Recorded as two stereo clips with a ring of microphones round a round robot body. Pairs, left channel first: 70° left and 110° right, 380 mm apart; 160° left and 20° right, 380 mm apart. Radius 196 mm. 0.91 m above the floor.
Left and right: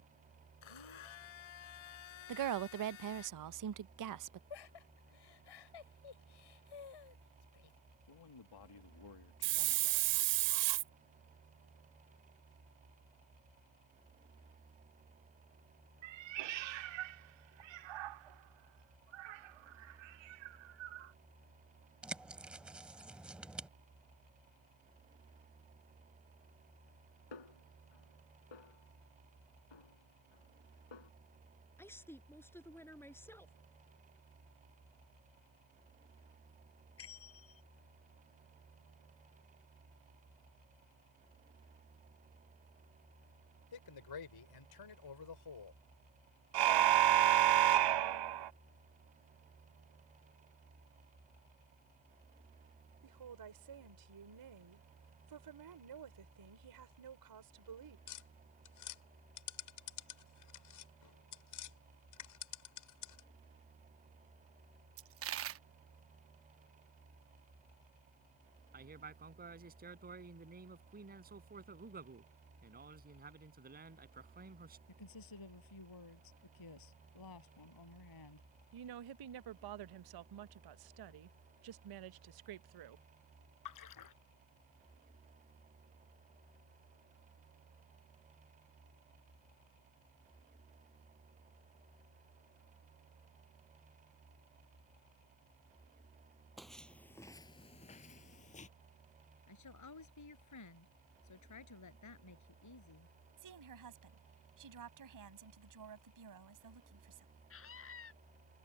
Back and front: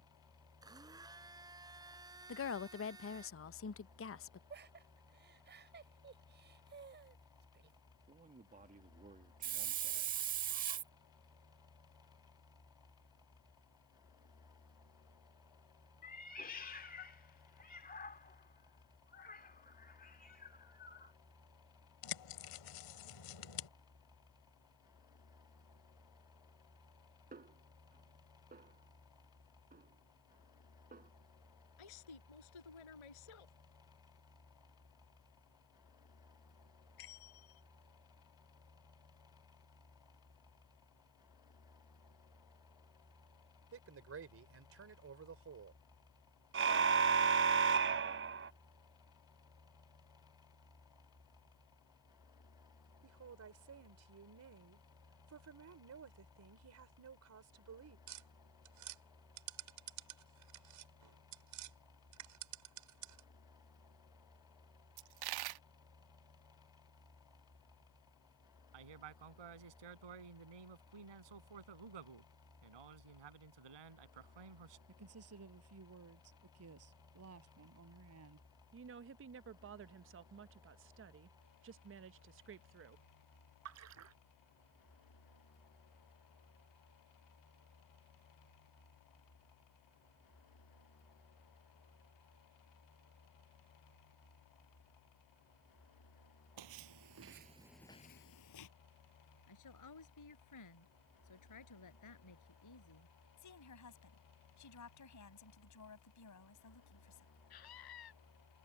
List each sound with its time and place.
0.6 s a blender: 60° left
2.3 s a woman speaking: 150° right
4.5 s laughter: 40° left
8.1 s a man speaking: 45° left
9.4 s a hiss: 90° right
16.0 s a cat meowing: 135° right
22.0 s a bird: 160° left
27.3 s a snare drum: 45° left
31.8 s a woman speaking: 150° left
37.0 s a bell: 125° left
43.7 s a man speaking: 35° left
46.5 s a car horn: 85° right
53.0 s a woman speaking: 75° right
58.1 s tapping: 25° left
65.0 s a dropped coin: 55° right
68.7 s a man speaking: 45° right
74.9 s a woman speaking: 30° left
78.7 s a woman speaking: 80° right
83.7 s a splash: 30° left
96.6 s footsteps: 25° right; by 98.7 s 135° left
99.5 s a woman speaking: 115° left
103.4 s a woman speaking: 155° right
107.5 s a scream: 125° left